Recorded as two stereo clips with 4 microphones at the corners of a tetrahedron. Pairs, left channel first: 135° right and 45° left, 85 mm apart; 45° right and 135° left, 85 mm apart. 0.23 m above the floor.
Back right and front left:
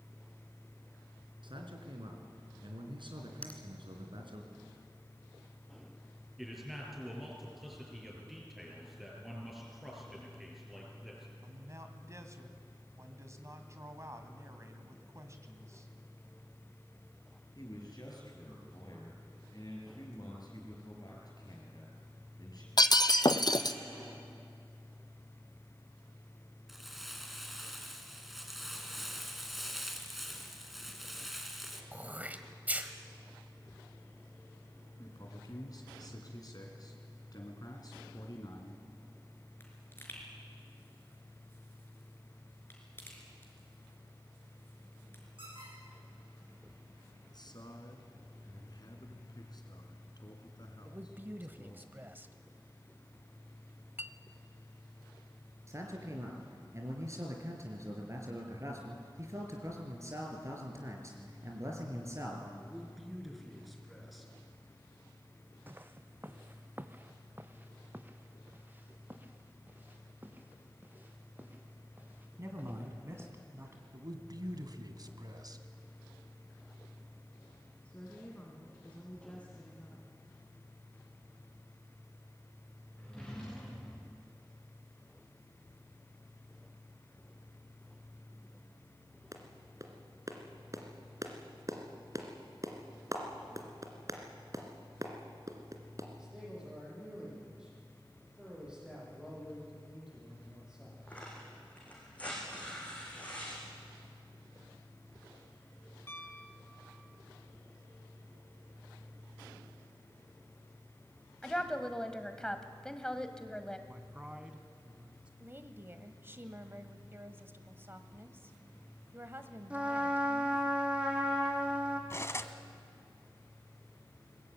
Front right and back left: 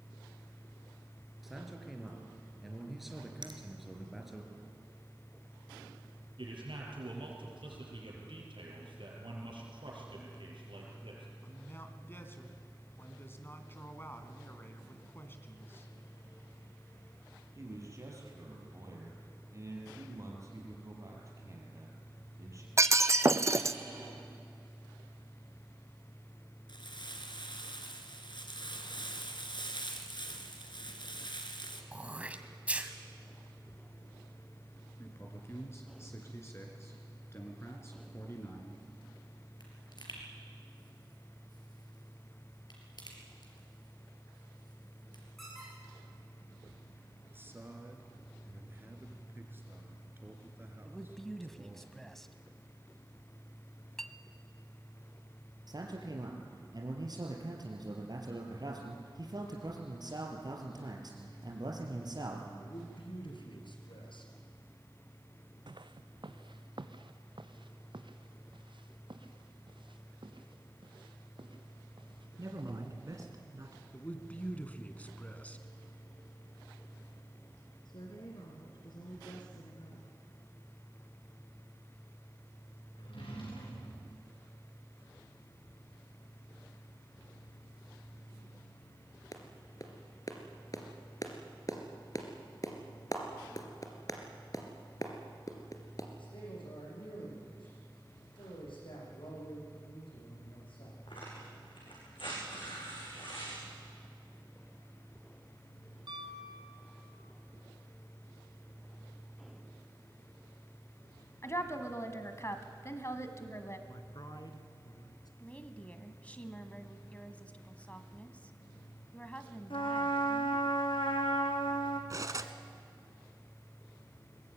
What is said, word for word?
Sancho came up, and when he saw the curtains of the battle, it is not to a multiplicity of details that one must trust in a case like this. On the Mount Desert, one does not draw out a narrator with questions. He was just a reporter, and in a few months he would go back to Canada. Republicans, sixty-six. Democrats, forty-nine. Side an inhabited pigsty told with the house. It was beautifully expressed. Sancho came up, and when he saw the curtains of the battle of Carrasco, he fell to crossing himself a thousand times, and blessing himself. It was beautifully expressed. Never mind, best not. It was beautifully expressed. So Avon was only just enough. Stables are nearly thoroughly staffed, well lit on the outside. I dropped a little into her cup, then held it to her lip. My pride. Lady dear, she murmured with irresistible softness, your husband died.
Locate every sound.
1.4 s a man speaking: 45° left, 4 m
3.4 s a finger snap: 150° left, 2.5 m
6.4 s a man speaking: 135° left, 6 m
11.4 s a man speaking: 5° left, 2 m
17.6 s a man speaking: 175° right, 6 m
22.8 s breaking glass: 170° right, 0.8 m
26.7 s crumpling: 45° right, 2 m
31.9 s throat clearing: 90° left, 1.4 m
35.0 s a man speaking: 100° right, 3 m
39.6 s a pop: 70° right, 4.5 m
45.4 s a squeak: 45° left, 10 m
47.3 s a man speaking: 165° right, 3.5 m
50.9 s a man speaking: 35° left, 1.0 m
54.0 s a clink: 35° left, 0.8 m
55.7 s a man speaking: 100° left, 3.5 m
62.6 s a man speaking: 45° right, 4.5 m
65.7 s footsteps: 110° left, 0.8 m; by 73.3 s 115° left, 4.5 m
72.4 s a man speaking: 100° left, 2.5 m
73.9 s a man speaking: 25° left, 1.7 m
77.8 s a woman speaking: 60° right, 2.5 m
83.0 s a drawer: 55° right, 7.5 m
89.3 s a clap: straight ahead, 2 m
96.2 s a man speaking: 35° right, 10 m
101.1 s tearing paper: 60° right, 8 m
106.1 s a piano: 165° left, 1.6 m
111.4 s a woman speaking: 60° right, 1.6 m
113.9 s a man speaking: 30° right, 2 m
115.4 s a woman speaking: 10° left, 1.3 m
119.7 s a trumpet: 30° right, 2.5 m
122.1 s cutlery clinking: 170° left, 1.0 m